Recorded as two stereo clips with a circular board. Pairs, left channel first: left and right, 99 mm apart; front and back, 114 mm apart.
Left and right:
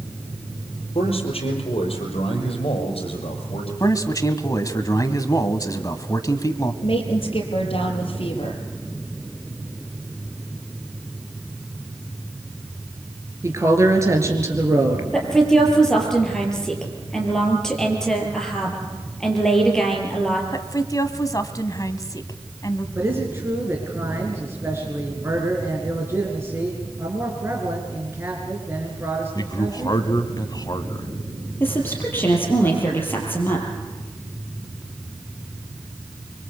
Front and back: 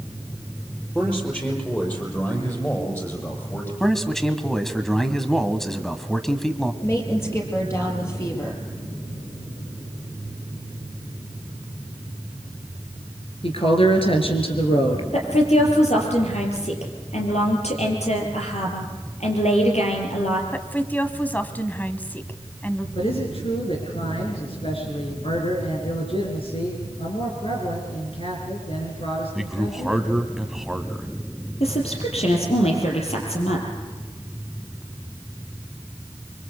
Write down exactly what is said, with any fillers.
Furnace which he employs for drying his molds is about fourteen. Furnace which he employs for drying his molds is about fourteen feet long. Mate and skipper down with fever. He called her attention to the road. But Frithjof was often homesick and longed to enter a harbour and lead again a life. But Frithjof was often homesick and. But is it true that crimes, especially murder and illegitimacy, are more prevalent in Catholic than in Protestant? It grew harder and harder. The subscription is only thirty cents a month.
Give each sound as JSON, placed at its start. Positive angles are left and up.
{"t": 0.9, "sound": "a man speaking", "azimuth_deg": 80, "distance_m": 4.5}
{"t": 3.8, "sound": "a man speaking", "azimuth_deg": 85, "distance_m": 1.5}
{"t": 6.8, "sound": "a woman speaking", "azimuth_deg": 65, "distance_m": 5.5}
{"t": 13.4, "sound": "a woman speaking", "azimuth_deg": -30, "distance_m": 3.0}
{"t": 15.1, "sound": "a woman speaking", "azimuth_deg": 5, "distance_m": 6.0}
{"t": 20.5, "sound": "a woman speaking", "azimuth_deg": 65, "distance_m": 1.4}
{"t": 22.9, "sound": "a man speaking", "azimuth_deg": -25, "distance_m": 4.0}
{"t": 29.4, "sound": "a man speaking", "azimuth_deg": 95, "distance_m": 1.5}
{"t": 31.6, "sound": "a woman speaking", "azimuth_deg": 20, "distance_m": 4.5}